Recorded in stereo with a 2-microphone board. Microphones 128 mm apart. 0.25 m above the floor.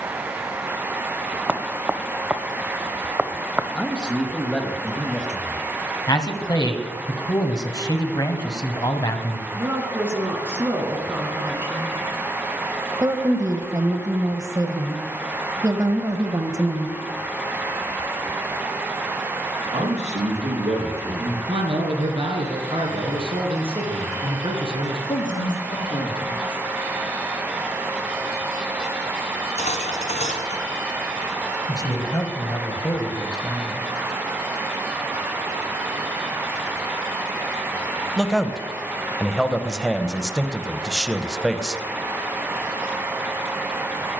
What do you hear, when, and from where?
1.5 s knocking: 10° right (ahead or behind), 0.6 m
3.8 s a man speaking: 5° left (ahead or behind), 1.3 m
6.1 s a man speaking: 30° left (ahead or behind), 1.6 m
9.5 s a woman speaking: 20° right (ahead or behind), 3 m
13.0 s a woman speaking: 25° right (ahead or behind), 1.1 m
19.7 s a man speaking: 60° right (ahead or behind), 7 m
21.5 s a man speaking: 45° right (ahead or behind), 3.5 m
25.1 s a woman speaking: 75° left (ahead or behind), 4.5 m
29.3 s cutlery clinking: 65° left (ahead or behind), 1.4 m
31.7 s a man speaking: 30° left (ahead or behind), 1.5 m
38.2 s a man speaking: centre (ahead or behind), 0.9 m